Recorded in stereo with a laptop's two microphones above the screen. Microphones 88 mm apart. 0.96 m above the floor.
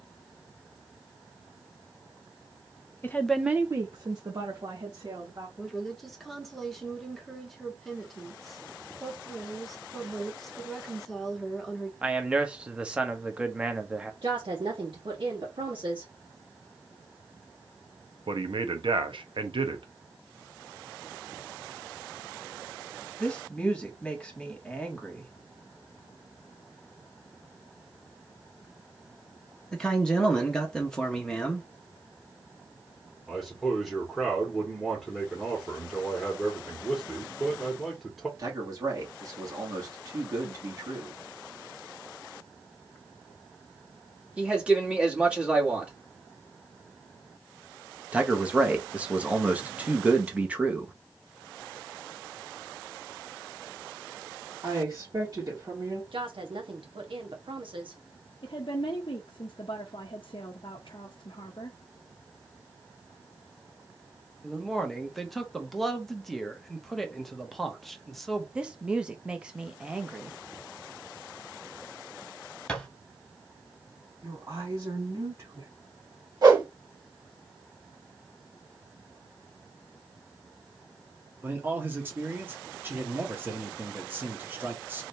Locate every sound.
3.0 s a woman speaking: 25° left (ahead or behind), 0.7 m; by 5.5 s 50° right (ahead or behind), 2.5 m
5.6 s a woman speaking: centre (ahead or behind), 1.8 m
12.0 s a man speaking: 10° right (ahead or behind), 1.1 m
14.2 s a woman speaking: 65° right (ahead or behind), 1.7 m
18.3 s a man speaking: 70° right (ahead or behind), 0.9 m
23.2 s a woman speaking: 15° left (ahead or behind), 2 m
29.7 s a man speaking: 10° left (ahead or behind), 1.1 m
33.3 s a man speaking: centre (ahead or behind), 1.9 m
38.4 s a man speaking: 40° right (ahead or behind), 2.5 m
44.4 s a man speaking: 15° right (ahead or behind), 2.5 m
48.1 s a man speaking: 15° right (ahead or behind), 1.2 m
54.6 s a woman speaking: 45° right (ahead or behind), 2.5 m
56.1 s a woman speaking: 70° right (ahead or behind), 1.2 m
58.4 s a woman speaking: 65° left (ahead or behind), 0.6 m
64.4 s a man speaking: centre (ahead or behind), 0.7 m
68.5 s a woman speaking: 10° right (ahead or behind), 1.0 m
72.7 s a thud: 10° left (ahead or behind), 2 m
74.2 s a woman speaking: 35° right (ahead or behind), 3 m
76.4 s a whoosh: 50° right (ahead or behind), 2.0 m
81.4 s a man speaking: 20° right (ahead or behind), 1.6 m